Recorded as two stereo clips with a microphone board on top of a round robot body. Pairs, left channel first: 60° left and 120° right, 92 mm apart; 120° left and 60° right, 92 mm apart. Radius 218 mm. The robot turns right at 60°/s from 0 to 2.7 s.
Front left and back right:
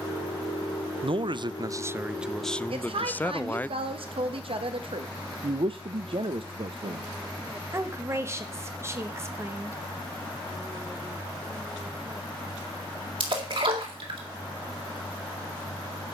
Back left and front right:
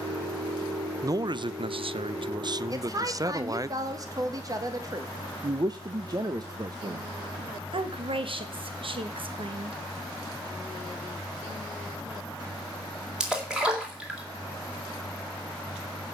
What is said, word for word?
Nor is it necessary to assume it's that the satellite... It's high time you fellows told each other the truth. You wish to be generous to those girls. Oh, gracious, she exclaimed.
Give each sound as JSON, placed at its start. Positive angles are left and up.
{"t": 1.0, "sound": "a man speaking", "azimuth_deg": -110, "distance_m": 0.5}
{"t": 2.7, "sound": "a woman speaking", "azimuth_deg": -110, "distance_m": 1.4}
{"t": 5.4, "sound": "a man speaking", "azimuth_deg": -105, "distance_m": 0.8}
{"t": 7.7, "sound": "a woman speaking", "azimuth_deg": -60, "distance_m": 1.8}
{"t": 13.2, "sound": "a splash", "azimuth_deg": -140, "distance_m": 3.0}